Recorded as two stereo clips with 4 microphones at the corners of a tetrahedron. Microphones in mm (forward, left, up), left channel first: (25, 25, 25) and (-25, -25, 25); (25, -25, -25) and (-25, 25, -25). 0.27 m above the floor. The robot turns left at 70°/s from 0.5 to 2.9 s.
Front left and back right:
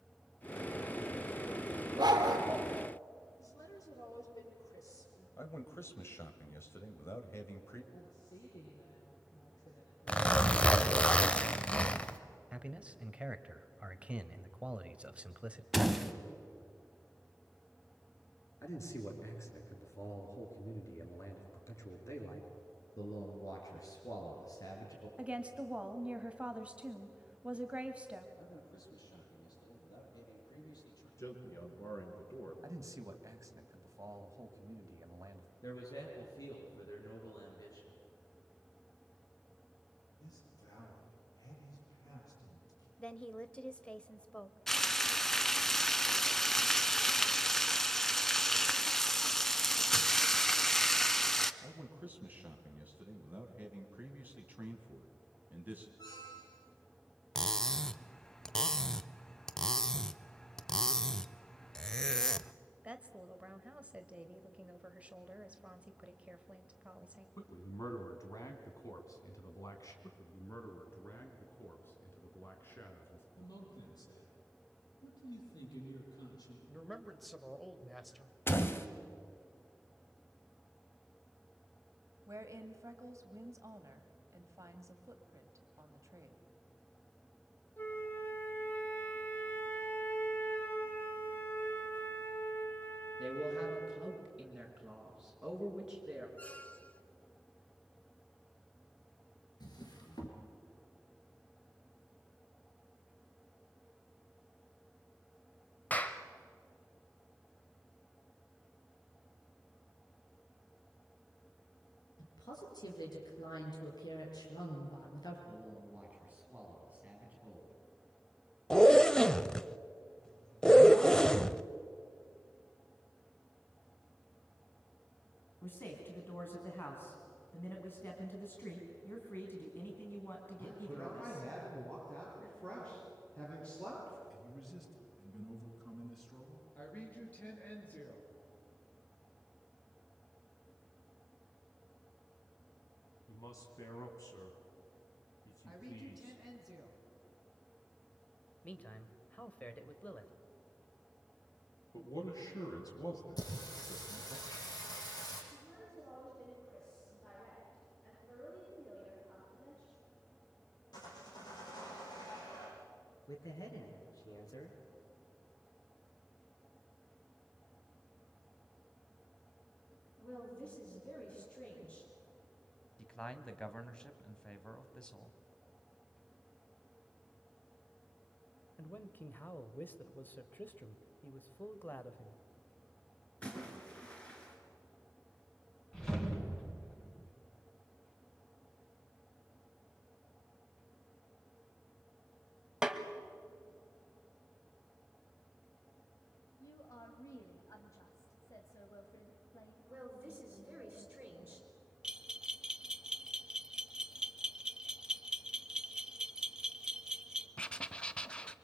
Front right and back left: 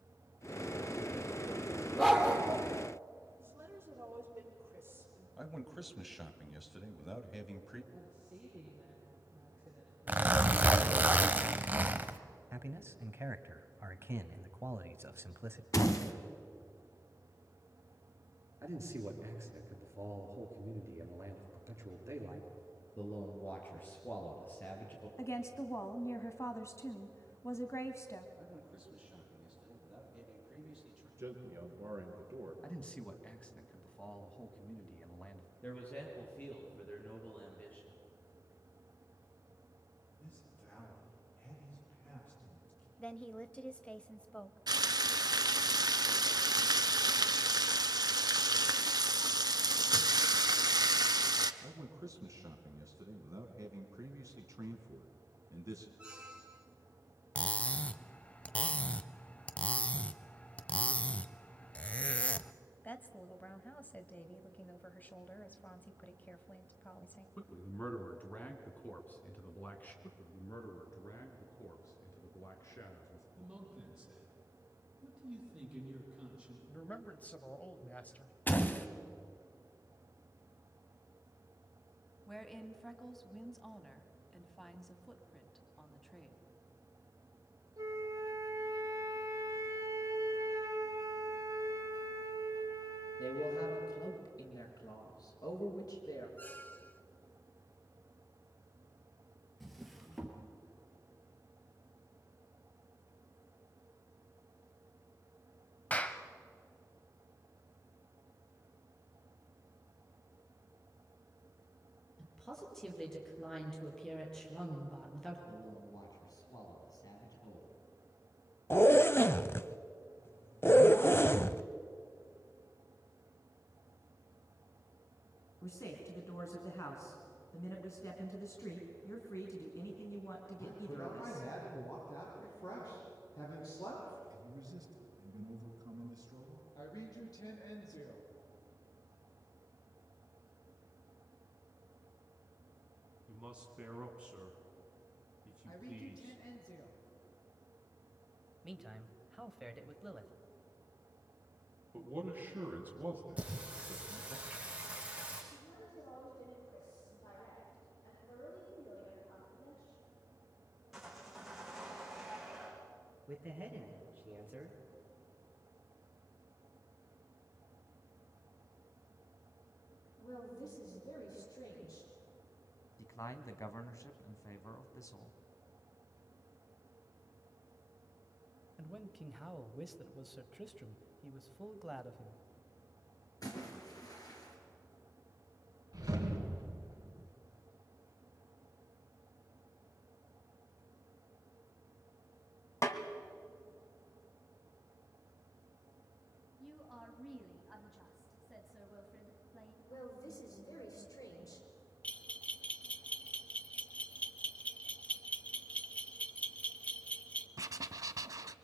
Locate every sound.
2.0 s a dog barking: 135° right, 3 m; by 2.7 s straight behind, 3 m
3.4 s a woman speaking: 80° left, 5.5 m
5.4 s a man speaking: 45° left, 1.9 m
7.9 s a woman speaking: 55° left, 7.5 m
10.1 s a zipper: 100° left, 1.0 m
12.5 s a man speaking: 160° left, 1.2 m
15.7 s a door slam: 45° right, 1.5 m
18.6 s a man speaking: 90° left, 4.5 m
23.0 s a man speaking: 15° left, 4.5 m
25.2 s a woman speaking: 65° right, 1.5 m
28.4 s a man speaking: 55° left, 8.5 m
31.2 s a man speaking: 85° left, 4 m
32.6 s a man speaking: 110° right, 1.8 m
35.6 s a man speaking: 20° left, 5.5 m
40.2 s a man speaking: 20° left, 7.5 m
43.0 s a woman speaking: 5° right, 1.0 m
44.7 s frying: 130° left, 0.8 m
51.6 s a man speaking: 165° left, 2.0 m
56.0 s a squeak: 60° left, 4 m
57.4 s cutlery clinking: 25° right, 0.6 m
62.8 s a woman speaking: 80° right, 1.3 m
67.4 s a man speaking: 15° left, 3 m
70.0 s a man speaking: 10° right, 3.5 m
73.4 s a man speaking: 55° left, 9.5 m
76.7 s a man speaking: 45° right, 1.4 m
78.5 s a door slam: 5° left, 1.4 m
82.3 s a woman speaking: 130° right, 2 m
87.8 s a flute: 110° left, 1.9 m
93.2 s a man speaking: 55° right, 4.5 m
96.4 s a squeak: 10° right, 1.0 m
99.6 s a drawer: 40° left, 3.5 m
105.9 s a clap: straight ahead, 1.2 m
112.2 s a woman speaking: 35° left, 5.5 m
115.5 s a man speaking: 65° right, 7 m
118.7 s a zipper: 30° right, 0.6 m
125.6 s a man speaking: 10° right, 3.5 m
130.6 s a man speaking: 30° right, 6.5 m
134.3 s a man speaking: 135° left, 4 m
136.8 s a woman speaking: 20° right, 5 m
143.3 s a man speaking: 65° left, 2 m
145.7 s a woman speaking: 50° right, 2.5 m
148.6 s a man speaking: 55° left, 1.5 m
151.9 s a man speaking: 70° left, 5.5 m
153.4 s singing: 65° left, 5.5 m
155.5 s a woman speaking: 35° right, 7 m
160.9 s sawing: 45° left, 8 m
163.3 s a man speaking: 70° left, 5.5 m
170.2 s a woman speaking: 30° right, 8.5 m
173.0 s a man speaking: 30° right, 1.6 m
178.8 s a man speaking: 40° left, 1.1 m
183.4 s a splash: 25° right, 4 m
185.9 s a whoosh: 125° left, 3.5 m
192.8 s a snare drum: 60° right, 1.6 m
196.6 s a woman speaking: 45° left, 1.7 m
199.8 s a woman speaking: 65° right, 5.5 m
202.0 s a bell: 70° right, 0.9 m
207.6 s writing: 120° left, 0.7 m